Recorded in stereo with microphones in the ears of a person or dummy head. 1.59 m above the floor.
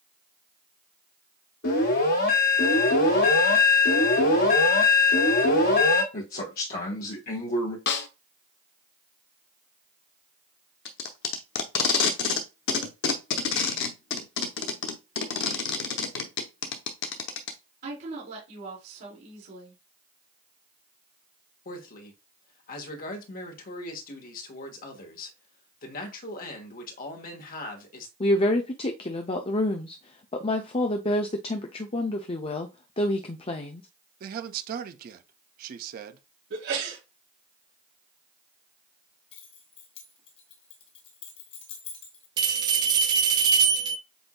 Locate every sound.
1.6 s an alarm: 70° left (ahead or behind), 3.5 m
6.1 s a man speaking: 55° left (ahead or behind), 1.4 m
7.9 s a snare drum: 70° left (ahead or behind), 0.9 m
10.8 s tape being pulled: 70° left (ahead or behind), 0.8 m
17.8 s a woman speaking: 65° right (ahead or behind), 3 m
21.6 s a man speaking: 55° left (ahead or behind), 1.5 m
28.2 s a woman speaking: 30° left (ahead or behind), 0.6 m
34.2 s a man speaking: 60° right (ahead or behind), 0.7 m
36.5 s a sneeze: 80° right, 3.5 m
39.3 s keys jangling: 35° left (ahead or behind), 2 m
42.4 s a bell: 30° right (ahead or behind), 0.6 m